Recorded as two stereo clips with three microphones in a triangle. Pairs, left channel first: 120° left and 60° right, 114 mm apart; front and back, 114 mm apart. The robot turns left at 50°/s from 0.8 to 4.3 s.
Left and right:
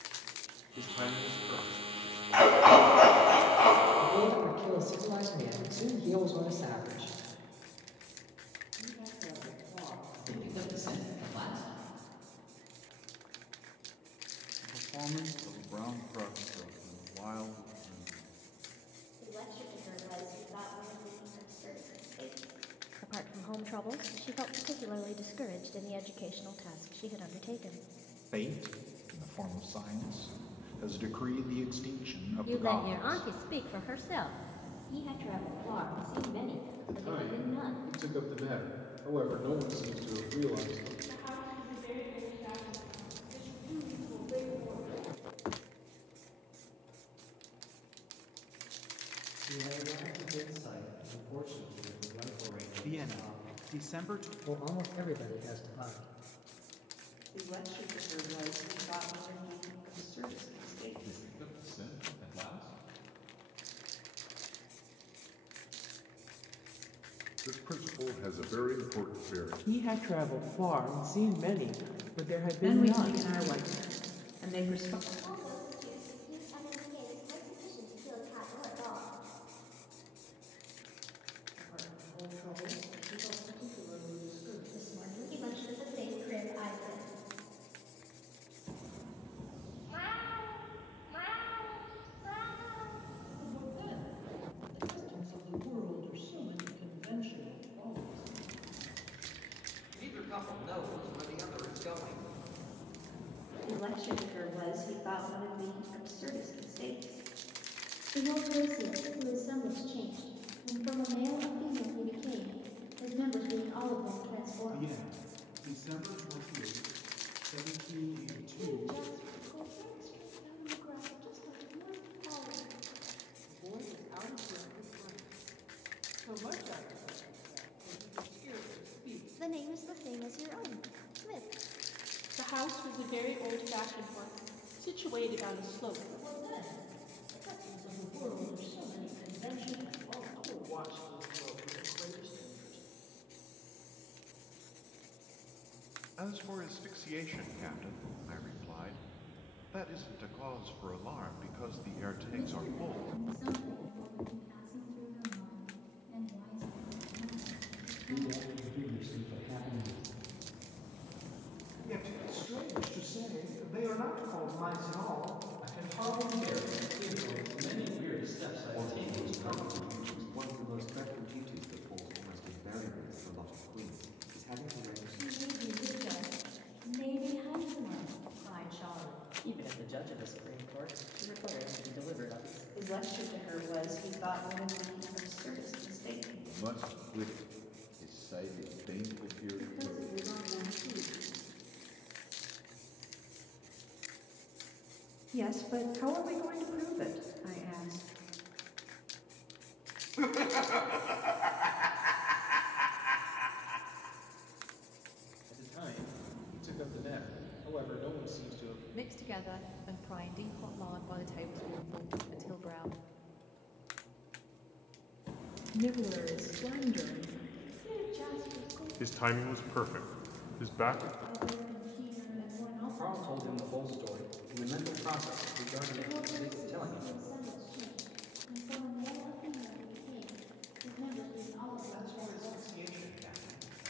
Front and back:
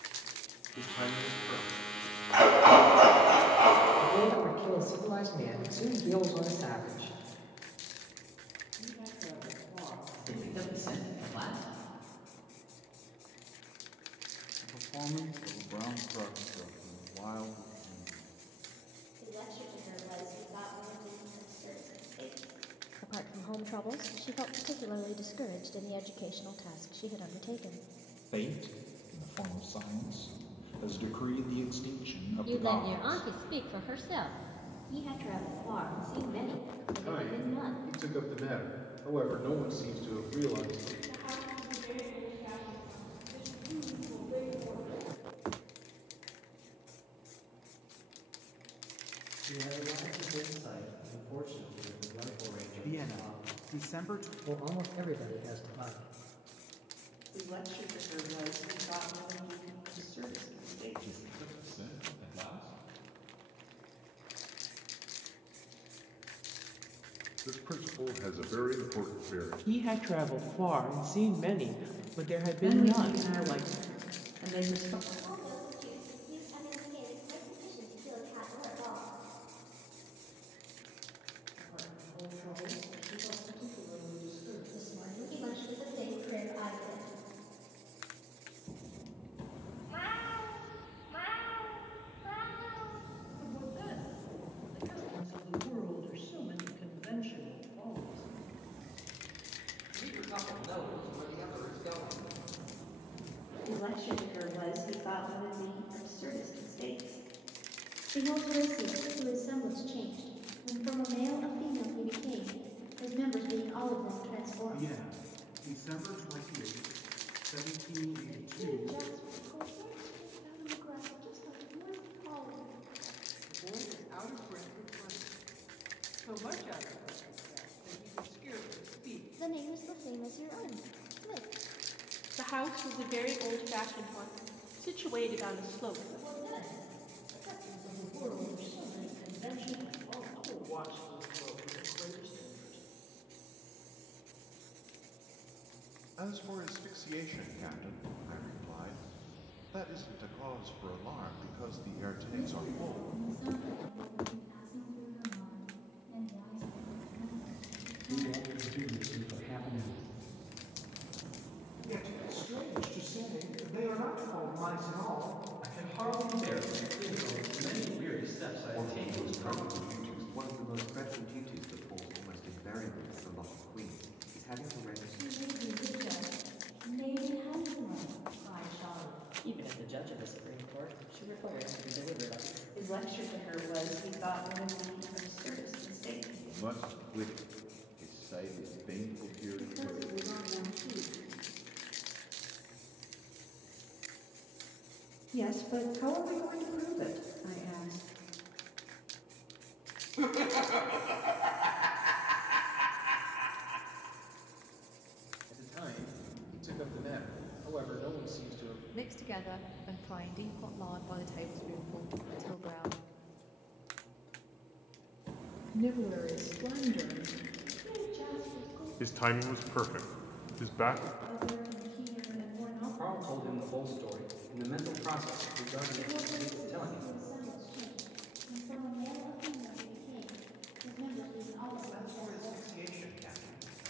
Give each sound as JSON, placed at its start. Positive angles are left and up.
{"t": 0.8, "sound": "a man speaking", "azimuth_deg": -10, "distance_m": 1.5}
{"t": 2.3, "sound": "a dog barking", "azimuth_deg": -125, "distance_m": 2.5}
{"t": 4.0, "sound": "a man speaking", "azimuth_deg": -55, "distance_m": 1.9}
{"t": 8.8, "sound": "a woman speaking", "azimuth_deg": 140, "distance_m": 3.0}
{"t": 10.2, "sound": "a man speaking", "azimuth_deg": -115, "distance_m": 4.5}
{"t": 14.6, "sound": "a man speaking", "azimuth_deg": 45, "distance_m": 0.8}
{"t": 19.2, "sound": "a woman speaking", "azimuth_deg": -170, "distance_m": 4.0}
{"t": 23.0, "sound": "a woman speaking", "azimuth_deg": 45, "distance_m": 0.6}
{"t": 28.3, "sound": "a man speaking", "azimuth_deg": 15, "distance_m": 1.0}
{"t": 32.5, "sound": "a woman speaking", "azimuth_deg": 175, "distance_m": 0.6}
{"t": 34.9, "sound": "a woman speaking", "azimuth_deg": 85, "distance_m": 2.5}
{"t": 36.8, "sound": "a man speaking", "azimuth_deg": -100, "distance_m": 2.0}
{"t": 41.1, "sound": "a woman speaking", "azimuth_deg": 180, "distance_m": 4.5}
{"t": 43.3, "sound": "a man speaking", "azimuth_deg": -150, "distance_m": 2.5}
{"t": 49.5, "sound": "a man speaking", "azimuth_deg": 110, "distance_m": 5.0}
{"t": 52.8, "sound": "a man speaking", "azimuth_deg": 20, "distance_m": 0.6}
{"t": 54.4, "sound": "a man speaking", "azimuth_deg": 155, "distance_m": 0.5}
{"t": 57.3, "sound": "a woman speaking", "azimuth_deg": 145, "distance_m": 1.9}
{"t": 61.0, "sound": "a man speaking", "azimuth_deg": 175, "distance_m": 1.1}
{"t": 67.5, "sound": "a man speaking", "azimuth_deg": 135, "distance_m": 0.7}
{"t": 69.7, "sound": "a woman speaking", "azimuth_deg": 95, "distance_m": 0.7}
{"t": 72.6, "sound": "a woman speaking", "azimuth_deg": -165, "distance_m": 1.2}
{"t": 75.1, "sound": "a woman speaking", "azimuth_deg": 170, "distance_m": 3.0}
{"t": 81.6, "sound": "a woman speaking", "azimuth_deg": -170, "distance_m": 3.5}
{"t": 84.7, "sound": "a woman speaking", "azimuth_deg": -135, "distance_m": 5.5}
{"t": 89.9, "sound": "a cat meowing", "azimuth_deg": 65, "distance_m": 1.2}
{"t": 93.4, "sound": "a woman speaking", "azimuth_deg": -80, "distance_m": 3.0}
{"t": 99.9, "sound": "a woman speaking", "azimuth_deg": -150, "distance_m": 3.5}
{"t": 103.7, "sound": "a woman speaking", "azimuth_deg": 60, "distance_m": 2.5}
{"t": 108.1, "sound": "a woman speaking", "azimuth_deg": 85, "distance_m": 3.0}
{"t": 114.7, "sound": "a man speaking", "azimuth_deg": -75, "distance_m": 2.5}
{"t": 118.3, "sound": "a woman speaking", "azimuth_deg": 130, "distance_m": 2.5}
{"t": 123.5, "sound": "a woman speaking", "azimuth_deg": -90, "distance_m": 1.4}
{"t": 129.4, "sound": "a woman speaking", "azimuth_deg": 25, "distance_m": 0.7}
{"t": 132.4, "sound": "a woman speaking", "azimuth_deg": 80, "distance_m": 1.0}
{"t": 136.1, "sound": "a woman speaking", "azimuth_deg": 150, "distance_m": 4.5}
{"t": 140.3, "sound": "a woman speaking", "azimuth_deg": 70, "distance_m": 2.0}
{"t": 146.2, "sound": "a man speaking", "azimuth_deg": -135, "distance_m": 0.8}
{"t": 152.3, "sound": "a woman speaking", "azimuth_deg": 50, "distance_m": 3.5}
{"t": 158.1, "sound": "a man speaking", "azimuth_deg": -90, "distance_m": 3.5}
{"t": 161.9, "sound": "a man speaking", "azimuth_deg": -165, "distance_m": 1.7}
{"t": 165.6, "sound": "a man speaking", "azimuth_deg": -105, "distance_m": 4.0}
{"t": 168.7, "sound": "a man speaking", "azimuth_deg": -100, "distance_m": 3.5}
{"t": 170.3, "sound": "a man speaking", "azimuth_deg": -75, "distance_m": 1.5}
{"t": 175.1, "sound": "a woman speaking", "azimuth_deg": -145, "distance_m": 3.0}
{"t": 179.4, "sound": "a man speaking", "azimuth_deg": 165, "distance_m": 1.4}
{"t": 182.8, "sound": "a woman speaking", "azimuth_deg": 70, "distance_m": 3.5}
{"t": 186.3, "sound": "a man speaking", "azimuth_deg": -110, "distance_m": 1.0}
{"t": 189.6, "sound": "a woman speaking", "azimuth_deg": 145, "distance_m": 1.9}
{"t": 195.3, "sound": "a woman speaking", "azimuth_deg": 20, "distance_m": 1.1}
{"t": 200.2, "sound": "laughter", "azimuth_deg": -175, "distance_m": 1.2}
{"t": 205.5, "sound": "a man speaking", "azimuth_deg": 125, "distance_m": 1.3}
{"t": 208.9, "sound": "a woman speaking", "azimuth_deg": 60, "distance_m": 0.6}
{"t": 215.7, "sound": "a woman speaking", "azimuth_deg": 170, "distance_m": 1.1}
{"t": 217.6, "sound": "a woman speaking", "azimuth_deg": -155, "distance_m": 3.5}
{"t": 219.0, "sound": "a man speaking", "azimuth_deg": 60, "distance_m": 0.5}
{"t": 221.2, "sound": "a woman speaking", "azimuth_deg": 105, "distance_m": 4.5}
{"t": 223.0, "sound": "a man speaking", "azimuth_deg": -115, "distance_m": 2.0}
{"t": 226.0, "sound": "a woman speaking", "azimuth_deg": 160, "distance_m": 2.5}
{"t": 231.9, "sound": "a man speaking", "azimuth_deg": -110, "distance_m": 4.0}